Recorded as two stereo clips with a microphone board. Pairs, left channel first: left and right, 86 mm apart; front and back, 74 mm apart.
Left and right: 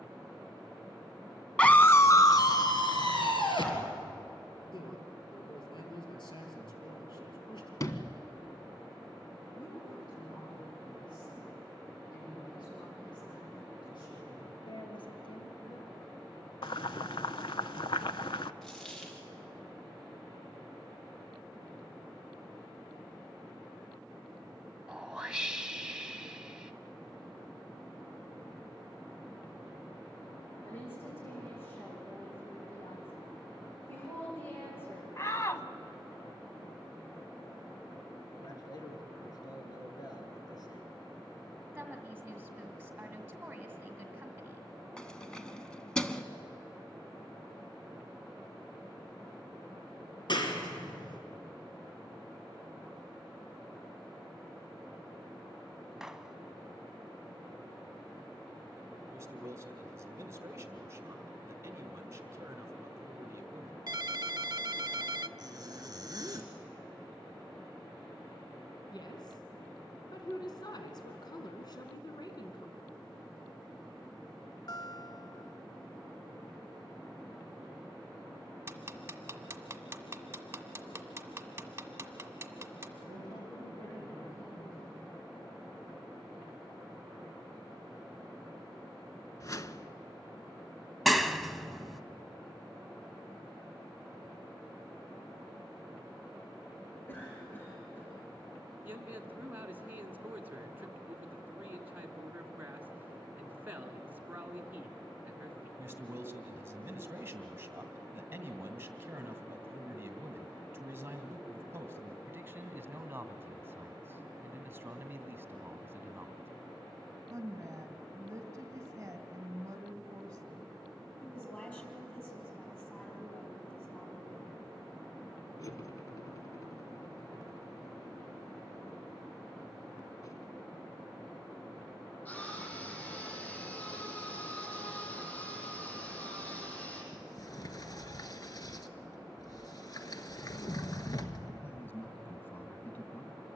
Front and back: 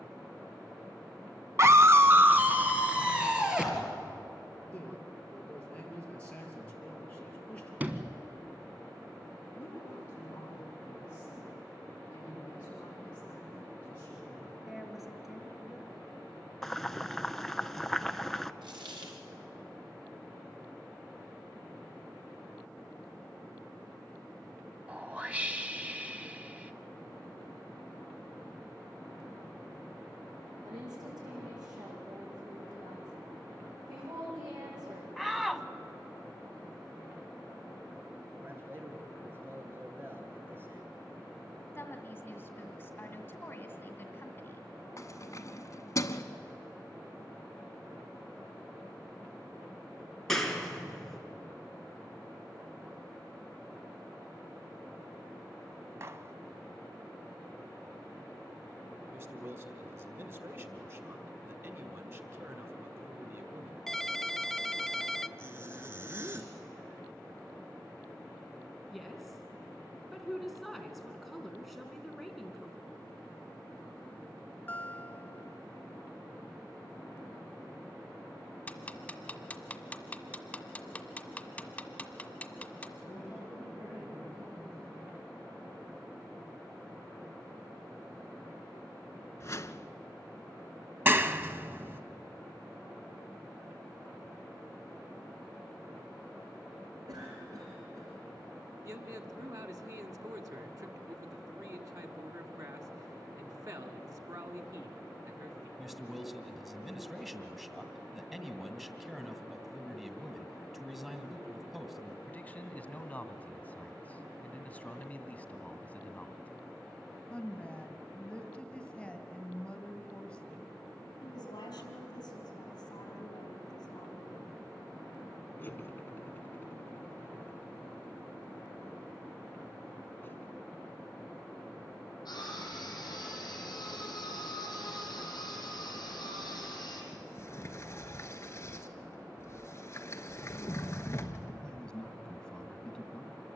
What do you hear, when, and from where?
1.6 s a scream: 160° left, 1.4 m; by 3.8 s 100° left, 3.5 m
4.7 s a man speaking: 70° left, 5 m
7.8 s a sliding door: 120° left, 1.3 m
9.6 s a woman speaking: 60° left, 9.5 m
14.7 s a woman speaking: 95° left, 3 m
16.6 s boiling: 85° left, 0.6 m
18.6 s a dropped coin: 175° left, 3.5 m
24.9 s a whoosh: 150° right, 1.0 m
30.6 s a woman speaking: 155° left, 10 m
35.2 s a shout: 95° left, 1.2 m
38.4 s a man speaking: 125° left, 3 m
41.8 s a woman speaking: 25° right, 1.7 m
45.0 s keys jangling: 15° left, 1.2 m
50.3 s a clap: 85° left, 3 m
56.0 s a gunshot: 170° right, 0.5 m
59.1 s a man speaking: 135° right, 1.8 m
63.9 s a ringtone: 85° right, 0.7 m
65.4 s a zipper: 130° right, 2 m
68.9 s a woman speaking: 90° left, 2 m
74.7 s a guitar: 60° left, 0.6 m
78.7 s ticking: 55° right, 1.4 m
83.0 s a woman speaking: 130° left, 8.5 m
89.4 s a whoosh: 45° left, 0.6 m
91.0 s a clap: straight behind, 0.9 m
97.1 s a cough: 155° left, 3 m
98.8 s a man speaking: 155° right, 1.8 m
105.8 s a man speaking: 95° right, 1.6 m
112.3 s a man speaking: 50° right, 1.5 m
117.3 s a woman speaking: 70° right, 1.4 m
121.2 s a woman speaking: 20° left, 5 m
125.6 s cutlery clinking: 55° left, 1.0 m
132.2 s a scream: 20° left, 9 m
137.1 s a sliding door: 50° left, 1.1 m
141.6 s a man speaking: 60° left, 1.1 m